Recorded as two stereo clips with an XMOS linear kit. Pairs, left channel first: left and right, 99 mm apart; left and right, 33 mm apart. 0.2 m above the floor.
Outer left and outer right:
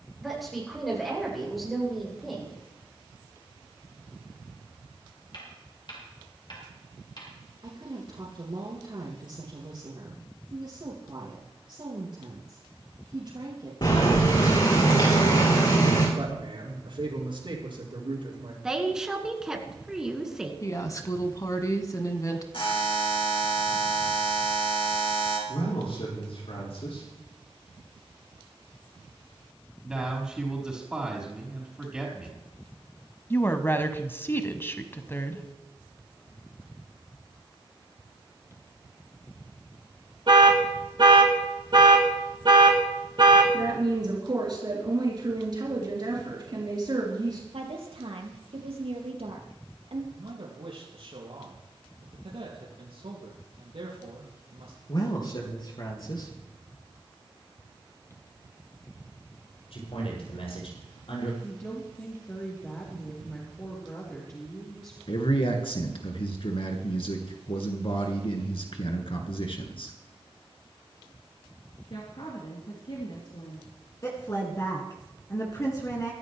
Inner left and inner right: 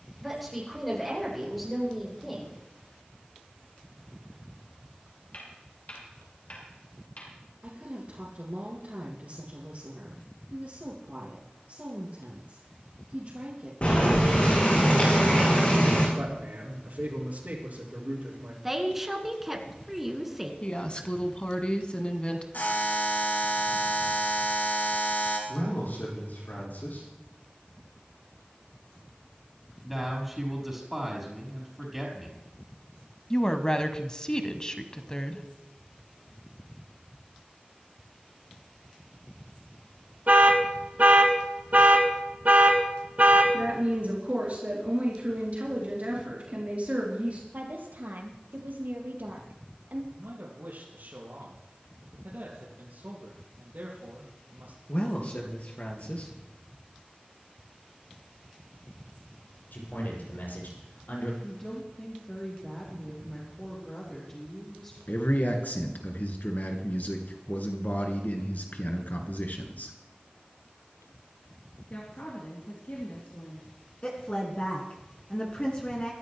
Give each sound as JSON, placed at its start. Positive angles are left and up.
{"t": 0.2, "sound": "a woman speaking", "side_deg": 0, "distance_m": 9.0}
{"t": 5.3, "sound": "footsteps", "side_deg": 50, "distance_m": 7.0}
{"t": 7.6, "sound": "a woman speaking", "side_deg": -50, "distance_m": 3.5}
{"t": 13.8, "sound": "boiling", "side_deg": 45, "distance_m": 5.5}
{"t": 16.2, "sound": "a man speaking", "side_deg": -60, "distance_m": 5.0}
{"t": 18.6, "sound": "a woman speaking", "side_deg": -5, "distance_m": 2.5}
{"t": 20.6, "sound": "a woman speaking", "side_deg": 35, "distance_m": 1.5}
{"t": 22.5, "sound": "a buzzer", "side_deg": 65, "distance_m": 3.5}
{"t": 25.5, "sound": "a man speaking", "side_deg": 70, "distance_m": 8.0}
{"t": 29.8, "sound": "a man speaking", "side_deg": -5, "distance_m": 5.0}
{"t": 33.3, "sound": "a woman speaking", "side_deg": 25, "distance_m": 1.0}
{"t": 40.3, "sound": "an alarm", "side_deg": -50, "distance_m": 1.9}
{"t": 43.5, "sound": "a woman speaking", "side_deg": -45, "distance_m": 3.5}
{"t": 47.5, "sound": "a woman speaking", "side_deg": -75, "distance_m": 4.0}
{"t": 50.1, "sound": "a man speaking", "side_deg": -75, "distance_m": 4.5}
{"t": 54.9, "sound": "a man speaking", "side_deg": 50, "distance_m": 3.5}
{"t": 59.7, "sound": "a man speaking", "side_deg": 70, "distance_m": 6.5}
{"t": 61.4, "sound": "a woman speaking", "side_deg": 25, "distance_m": 5.5}
{"t": 65.1, "sound": "a man speaking", "side_deg": 60, "distance_m": 2.5}
{"t": 71.9, "sound": "a woman speaking", "side_deg": 60, "distance_m": 3.0}
{"t": 74.0, "sound": "a woman speaking", "side_deg": 35, "distance_m": 2.0}